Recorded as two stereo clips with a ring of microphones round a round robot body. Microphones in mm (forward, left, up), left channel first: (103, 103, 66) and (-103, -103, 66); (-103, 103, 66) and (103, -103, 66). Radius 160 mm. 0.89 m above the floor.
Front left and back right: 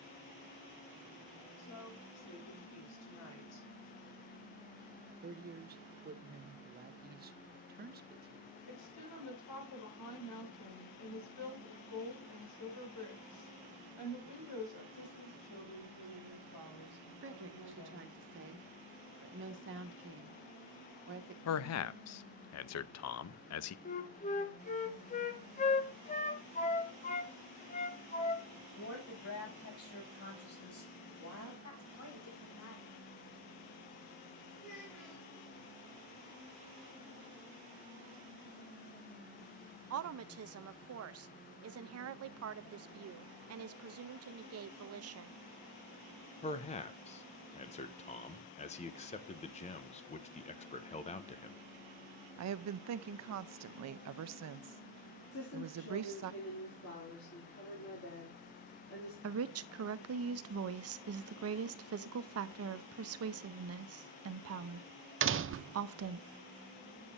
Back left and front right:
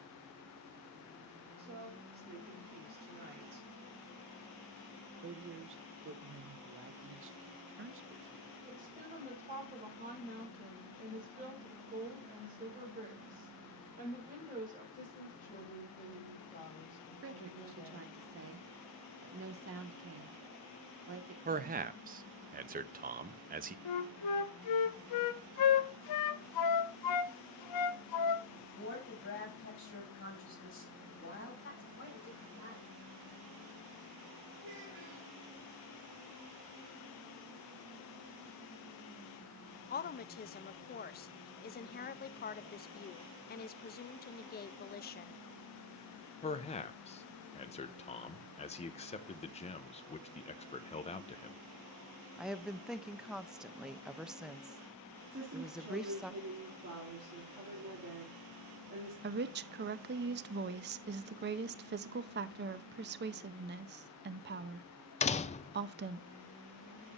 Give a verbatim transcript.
So, sleeping just right. Couriers put many luggage in transport. It stood on the top of a high mountain. It was built of gold and silver bricks, and the windows of the sanctuary were with flowers Frederick, was she trying to say? But no sound came. Or if it did, Perhaps, answered Tom as he Athwart the drab texture of consciousness, Wildcats play a different pattern. Automatism, of course, is inherently part of this view and is presumed to negate volition. Perhaps, answered Tom as he accepted the gems which the expert held out to him. I have been thinking constantly ever since. There was Susan's a brief children silence. planted me flowers and covered my bed. Then the A rich, correctly used voice is the greatest physical factor of persuasiveness and power. Often,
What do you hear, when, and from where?
1.6 s a woman speaking: 10° left, 3 m
5.2 s a man speaking: 80° right, 0.8 m
8.7 s a woman speaking: 20° left, 4 m
14.9 s a woman speaking: 70° left, 5.5 m
17.2 s a woman speaking: 85° right, 1.3 m
21.4 s a man speaking: 15° left, 0.6 m
23.9 s a flute: 110° left, 0.7 m
28.5 s a woman speaking: 85° left, 6 m
31.6 s a woman speaking: 80° left, 6 m
34.6 s a child speaking: 45° right, 2.5 m
39.9 s a woman speaking: 170° right, 0.6 m
46.4 s a man speaking: 90° left, 0.6 m
52.4 s a woman speaking: 135° right, 0.5 m
55.3 s a woman speaking: straight ahead, 2.5 m
59.2 s a woman speaking: 100° right, 0.7 m
65.2 s a door slam: 165° right, 0.6 m